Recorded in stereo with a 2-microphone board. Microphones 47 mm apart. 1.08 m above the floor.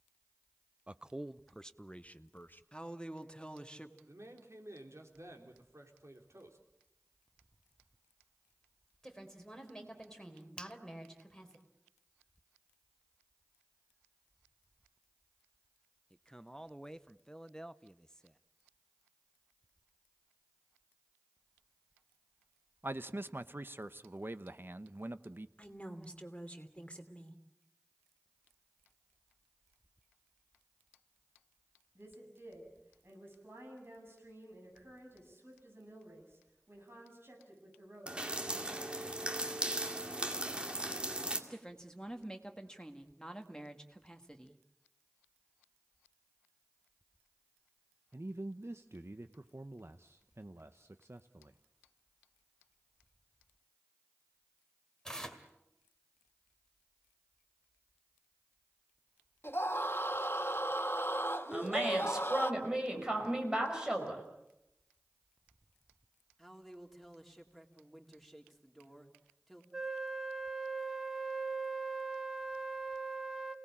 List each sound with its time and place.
0.9 s a man speaking: 25° right (ahead or behind), 0.7 m; by 2.6 s 40° left (ahead or behind), 1.1 m
2.7 s a man speaking: 20° left (ahead or behind), 1.8 m
4.1 s a man speaking: 75° right (ahead or behind), 3.5 m
9.0 s a woman speaking: 10° left (ahead or behind), 4 m
10.6 s a finger snap: 15° left (ahead or behind), 0.6 m
16.1 s a man speaking: 10° left (ahead or behind), 0.7 m
22.8 s a man speaking: 50° right (ahead or behind), 0.8 m
25.6 s a woman speaking: 20° left (ahead or behind), 3 m
31.9 s a woman speaking: 55° right (ahead or behind), 8.5 m
38.1 s dripping: 25° right (ahead or behind), 2 m
41.5 s a woman speaking: 15° left (ahead or behind), 1.9 m
48.1 s a man speaking: 65° right (ahead or behind), 0.8 m
55.0 s tearing paper: 10° left (ahead or behind), 1.9 m
59.4 s a scream: 55° left (ahead or behind), 1.9 m
61.5 s a woman speaking: 15° right (ahead or behind), 4.5 m
66.4 s a man speaking: 5° left (ahead or behind), 3 m
69.7 s a flute: centre (ahead or behind), 2 m